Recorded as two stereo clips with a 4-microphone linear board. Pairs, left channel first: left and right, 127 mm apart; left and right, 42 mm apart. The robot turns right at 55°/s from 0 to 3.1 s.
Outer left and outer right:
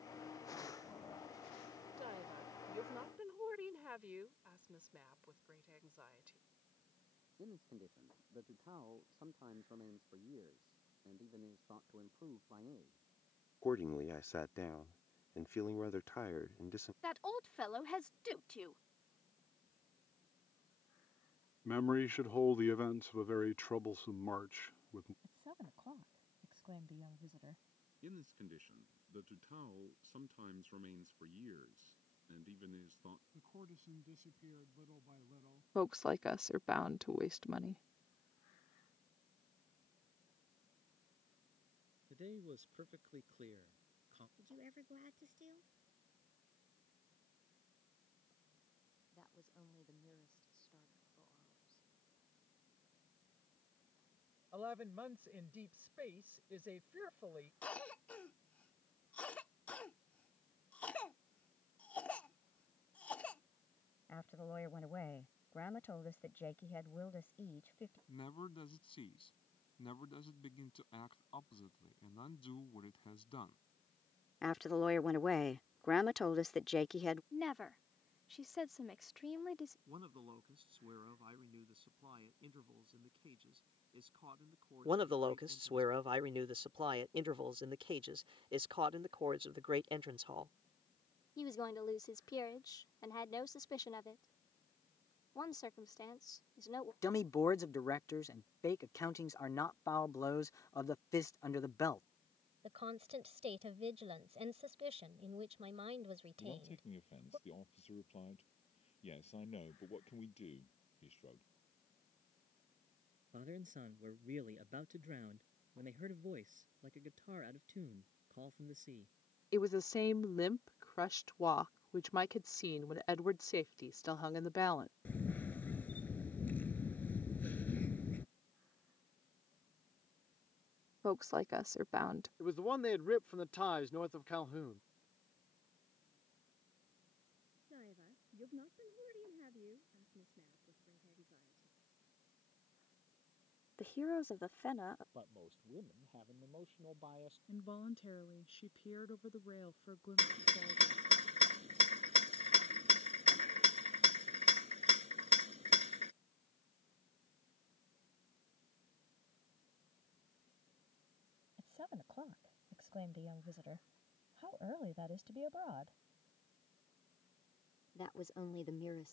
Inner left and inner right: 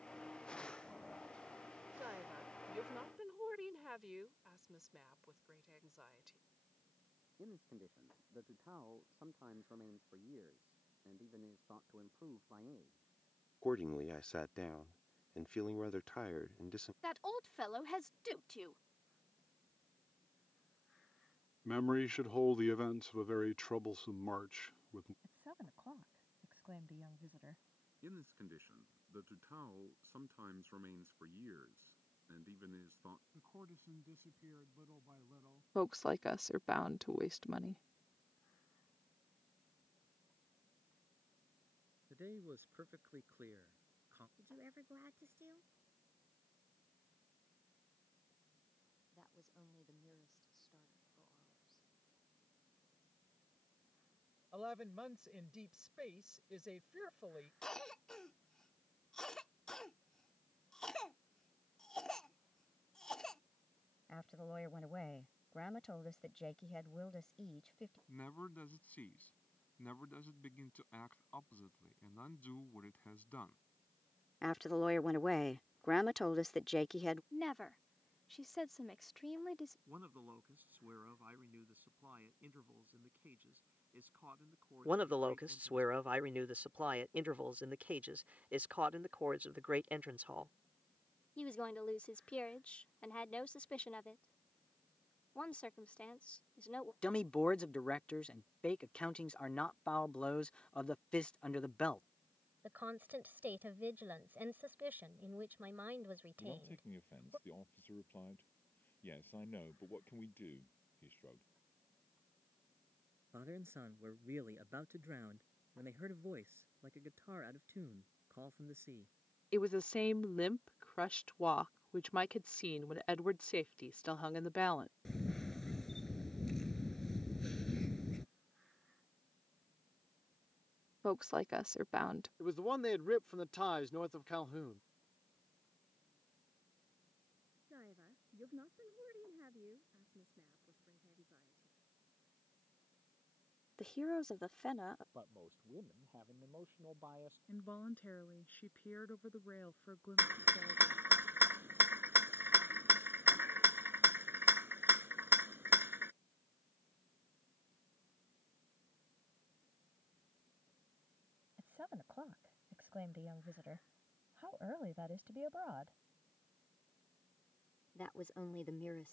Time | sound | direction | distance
2.0 | a woman speaking | 55° right (ahead or behind) | ?
7.4 | a man speaking | 35° right (ahead or behind) | ?
13.6 | a man speaking | 20° left (ahead or behind) | ?
17.0 | a woman speaking | 10° left (ahead or behind) | ?
21.6 | a man speaking | 15° left (ahead or behind) | ?
25.2 | a woman speaking | 40° right (ahead or behind) | ?
28.0 | a man speaking | 75° right (ahead or behind) | ?
33.3 | a man speaking | 70° right (ahead or behind) | ?
35.8 | a woman speaking | 5° right (ahead or behind) | ?
42.1 | a man speaking | 65° right (ahead or behind) | ?
44.4 | a woman speaking | 85° right | ?
49.1 | a woman speaking | 10° left (ahead or behind) | ?
54.5 | a woman speaking | 15° right (ahead or behind) | ?
57.6 | a cough | 10° left (ahead or behind) | ?
64.1 | a woman speaking | 15° left (ahead or behind) | ?
68.1 | a man speaking | 45° left (ahead or behind) | ?
74.4 | a woman speaking | centre (ahead or behind) | ?
77.3 | a woman speaking | centre (ahead or behind) | ?
79.9 | a man speaking | 45° right (ahead or behind) | ?
84.8 | a man speaking | 40° right (ahead or behind) | ?
91.4 | a woman speaking | 30° left (ahead or behind) | ?
97.0 | a man speaking | 25° left (ahead or behind) | ?
102.6 | a woman speaking | 55° right (ahead or behind) | ?
106.4 | a man speaking | 55° left (ahead or behind) | ?
113.3 | a man speaking | 85° right | ?
119.5 | a woman speaking | 25° left (ahead or behind) | ?
125.0 | a camera shutter | 15° left (ahead or behind) | ?
131.0 | a woman speaking | 25° right (ahead or behind) | ?
132.4 | a man speaking | 10° left (ahead or behind) | ?
137.7 | a woman speaking | 70° right (ahead or behind) | ?
143.8 | a woman speaking | 15° left (ahead or behind) | ?
145.1 | a man speaking | 55° right (ahead or behind) | ?
147.5 | a woman speaking | 50° left (ahead or behind) | ?
150.2 | a rattle | 65° right (ahead or behind) | ?
161.6 | a woman speaking | 50° right (ahead or behind) | ?
167.9 | a woman speaking | 45° left (ahead or behind) | ?